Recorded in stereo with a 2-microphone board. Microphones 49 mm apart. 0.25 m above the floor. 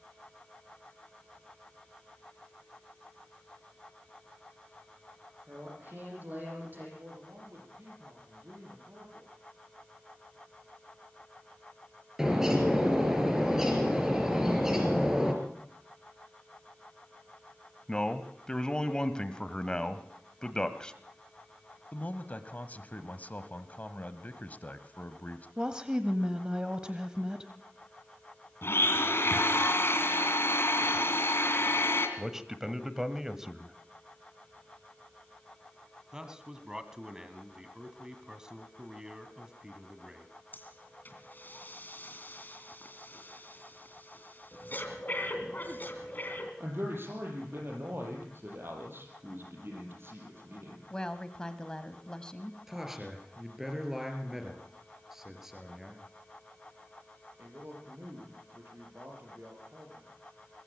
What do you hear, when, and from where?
5.5 s a man speaking: 40° right (ahead or behind), 9.5 m
7.0 s a man speaking: 60° right (ahead or behind), 8.5 m
12.2 s a bird: 10° right (ahead or behind), 3.5 m
17.9 s a man speaking: 20° left (ahead or behind), 1.2 m
21.9 s a man speaking: 35° left (ahead or behind), 1.4 m
25.6 s a woman speaking: 20° right (ahead or behind), 1.0 m
28.6 s a blender: 55° left (ahead or behind), 2.5 m
32.2 s a man speaking: 10° right (ahead or behind), 1.2 m
36.1 s a man speaking: 15° right (ahead or behind), 2.0 m
40.5 s breathing: 40° left (ahead or behind), 2.5 m
46.6 s a man speaking: 50° right (ahead or behind), 6.5 m
50.9 s a woman speaking: 15° left (ahead or behind), 1.5 m
52.7 s a man speaking: 10° right (ahead or behind), 3.5 m
57.4 s a man speaking: 50° right (ahead or behind), 6 m